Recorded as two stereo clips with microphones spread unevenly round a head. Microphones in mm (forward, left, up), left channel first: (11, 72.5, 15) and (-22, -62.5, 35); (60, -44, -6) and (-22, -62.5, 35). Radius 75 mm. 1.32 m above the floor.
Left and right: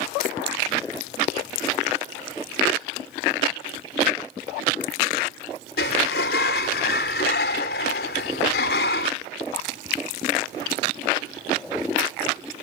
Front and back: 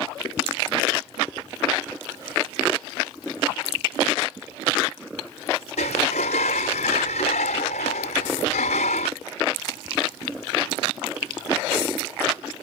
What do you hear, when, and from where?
5.8 s a sliding door: 50° left